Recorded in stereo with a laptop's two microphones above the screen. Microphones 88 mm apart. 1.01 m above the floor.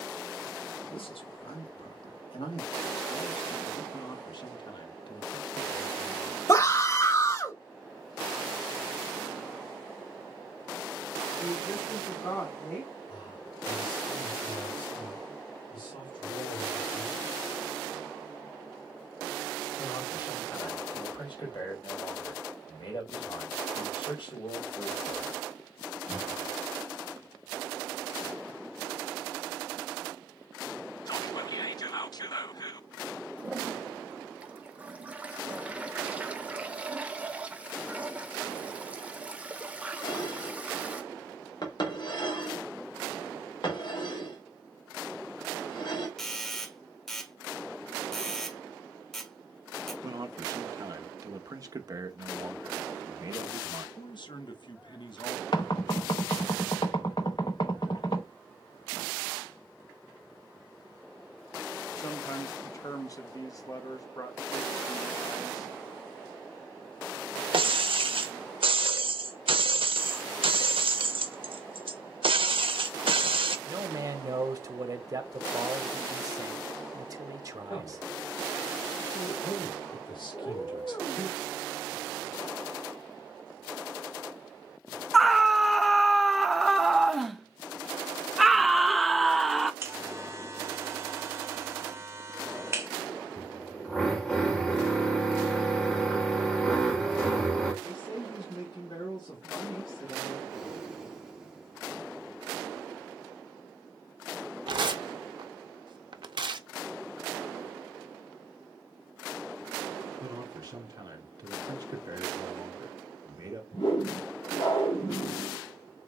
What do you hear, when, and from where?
0.9 s a man speaking: 85° left, 1.6 m
3.9 s a man speaking: 60° left (ahead or behind), 1.2 m
6.5 s a scream: 35° left (ahead or behind), 1.1 m
11.4 s a woman speaking: 30° left (ahead or behind), 1.4 m
13.1 s a man speaking: 55° left (ahead or behind), 3.5 m
19.8 s a man speaking: 60° left (ahead or behind), 3.5 m
26.1 s a cupboard door: 5° left (ahead or behind), 2 m
31.1 s whispering: 50° left (ahead or behind), 0.6 m
33.4 s a toilet flushing: 15° right (ahead or behind), 0.7 m
40.0 s dishes clattering: 55° left (ahead or behind), 1.3 m
46.2 s a doorbell: 5° left (ahead or behind), 1.1 m
50.0 s a man speaking: 40° right (ahead or behind), 0.9 m
54.0 s a man speaking: 60° left (ahead or behind), 0.9 m
55.5 s knocking: 55° left (ahead or behind), 0.8 m
62.0 s a man speaking: 40° left (ahead or behind), 0.7 m
67.5 s breaking glass: 80° right, 0.7 m
73.7 s a man speaking: 40° right (ahead or behind), 1.0 m
77.7 s a man speaking: 65° left (ahead or behind), 3 m
80.3 s a cat meowing: 40° left (ahead or behind), 2.5 m
85.1 s a scream: centre (ahead or behind), 0.7 m
89.8 s a buzzer: 30° right (ahead or behind), 0.9 m
93.4 s a drill: 10° left (ahead or behind), 1.6 m
97.8 s a woman speaking: 60° left (ahead or behind), 2.5 m
100.5 s breathing: 10° right (ahead or behind), 0.9 m
104.7 s tearing paper: 60° right (ahead or behind), 0.5 m
110.2 s a man speaking: 45° right (ahead or behind), 2.5 m
113.7 s a whoosh: 70° left (ahead or behind), 2.5 m